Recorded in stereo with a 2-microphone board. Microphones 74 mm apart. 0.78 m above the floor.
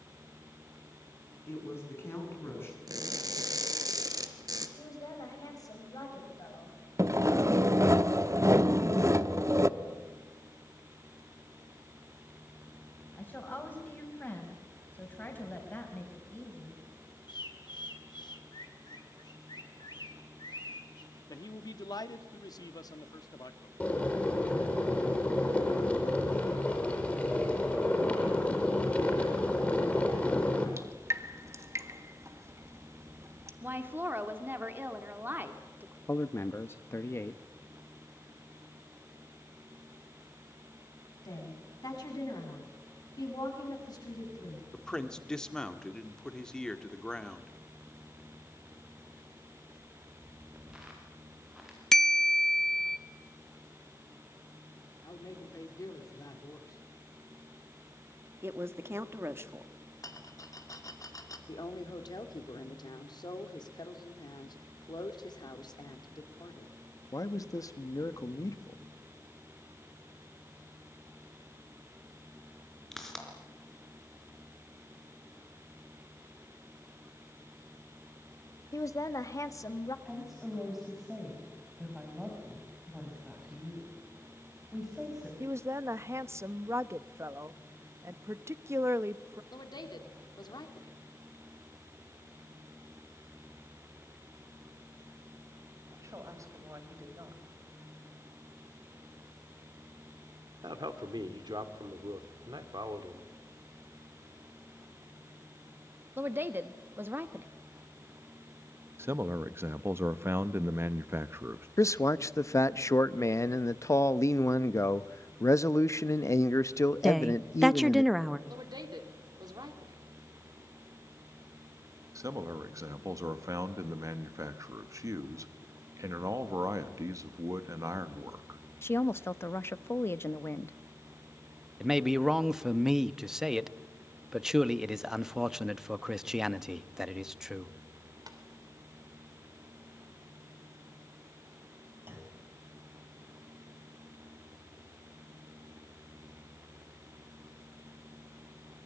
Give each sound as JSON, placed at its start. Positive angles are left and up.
{"t": 1.5, "sound": "a woman speaking", "side_deg": 30, "distance_m": 8.0}
{"t": 2.9, "sound": "crushing", "side_deg": -55, "distance_m": 2.0}
{"t": 4.8, "sound": "a woman speaking", "side_deg": 55, "distance_m": 5.5}
{"t": 7.0, "sound": "sawing", "side_deg": -40, "distance_m": 0.9}
{"t": 13.2, "sound": "a woman speaking", "side_deg": 25, "distance_m": 4.0}
{"t": 17.3, "sound": "a bird", "side_deg": 80, "distance_m": 3.0}
{"t": 21.3, "sound": "a man speaking", "side_deg": 60, "distance_m": 1.4}
{"t": 23.8, "sound": "boiling", "side_deg": 20, "distance_m": 4.5}
{"t": 30.8, "sound": "dripping", "side_deg": -40, "distance_m": 1.5}
{"t": 33.6, "sound": "a woman speaking", "side_deg": -30, "distance_m": 1.8}
{"t": 36.1, "sound": "a man speaking", "side_deg": 35, "distance_m": 0.8}
{"t": 41.2, "sound": "a woman speaking", "side_deg": 60, "distance_m": 7.5}
{"t": 44.7, "sound": "a man speaking", "side_deg": 10, "distance_m": 1.9}
{"t": 49.8, "sound": "footsteps", "side_deg": -15, "distance_m": 7.0}
{"t": 51.9, "sound": "a bell", "side_deg": 5, "distance_m": 1.3}
{"t": 55.0, "sound": "a man speaking", "side_deg": 50, "distance_m": 3.0}
{"t": 58.4, "sound": "a woman speaking", "side_deg": -35, "distance_m": 1.3}
{"t": 60.0, "sound": "a rattle", "side_deg": 50, "distance_m": 2.5}
{"t": 61.5, "sound": "a woman speaking", "side_deg": 70, "distance_m": 2.5}
{"t": 67.1, "sound": "a man speaking", "side_deg": 50, "distance_m": 1.3}
{"t": 72.9, "sound": "a pop", "side_deg": 5, "distance_m": 4.5}
{"t": 78.7, "sound": "a woman speaking", "side_deg": 45, "distance_m": 1.7}
{"t": 80.0, "sound": "a woman speaking", "side_deg": -5, "distance_m": 5.0}
{"t": 85.4, "sound": "a woman speaking", "side_deg": -35, "distance_m": 0.7}
{"t": 89.5, "sound": "a woman speaking", "side_deg": 70, "distance_m": 2.5}
{"t": 95.9, "sound": "a woman speaking", "side_deg": -45, "distance_m": 4.0}
{"t": 100.6, "sound": "a man speaking", "side_deg": -70, "distance_m": 2.0}
{"t": 106.2, "sound": "a woman speaking", "side_deg": -30, "distance_m": 0.9}
{"t": 109.0, "sound": "a man speaking", "side_deg": -35, "distance_m": 0.5}
{"t": 111.8, "sound": "a man speaking", "side_deg": 40, "distance_m": 0.6}
{"t": 117.0, "sound": "a woman speaking", "side_deg": 0, "distance_m": 0.7}
{"t": 118.5, "sound": "a woman speaking", "side_deg": -65, "distance_m": 2.5}
{"t": 122.2, "sound": "a man speaking", "side_deg": -45, "distance_m": 1.4}
{"t": 128.8, "sound": "a woman speaking", "side_deg": 35, "distance_m": 0.6}
{"t": 131.8, "sound": "a man speaking", "side_deg": -5, "distance_m": 0.7}
{"t": 138.3, "sound": "tapping", "side_deg": -60, "distance_m": 3.0}
{"t": 142.1, "sound": "a clunk", "side_deg": -30, "distance_m": 3.0}